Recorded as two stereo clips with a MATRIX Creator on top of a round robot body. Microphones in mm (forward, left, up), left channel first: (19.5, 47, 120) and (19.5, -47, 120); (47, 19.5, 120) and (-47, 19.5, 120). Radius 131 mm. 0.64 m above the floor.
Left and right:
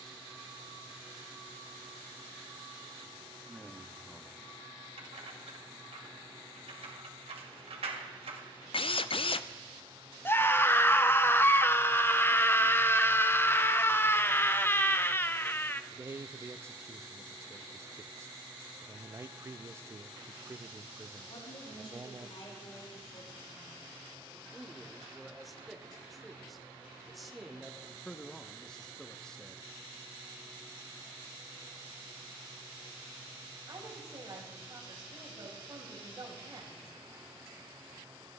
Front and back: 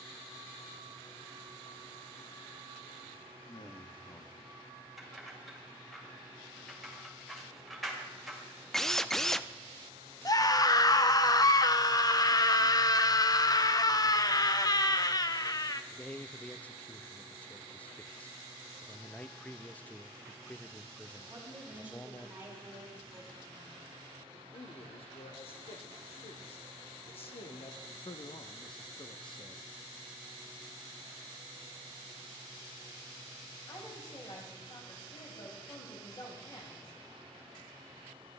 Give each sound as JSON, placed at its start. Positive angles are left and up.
{"t": 3.5, "sound": "a man speaking", "azimuth_deg": 15, "distance_m": 1.7}
{"t": 5.0, "sound": "keys jangling", "azimuth_deg": -90, "distance_m": 2.0}
{"t": 8.7, "sound": "a drill", "azimuth_deg": 85, "distance_m": 0.6}
{"t": 10.2, "sound": "a scream", "azimuth_deg": 30, "distance_m": 1.0}
{"t": 15.9, "sound": "a man speaking", "azimuth_deg": -60, "distance_m": 0.7}
{"t": 21.3, "sound": "a woman speaking", "azimuth_deg": 110, "distance_m": 7.0}
{"t": 24.3, "sound": "a man speaking", "azimuth_deg": 0, "distance_m": 2.0}
{"t": 27.8, "sound": "a man speaking", "azimuth_deg": 10, "distance_m": 0.9}
{"t": 33.7, "sound": "a woman speaking", "azimuth_deg": -40, "distance_m": 4.0}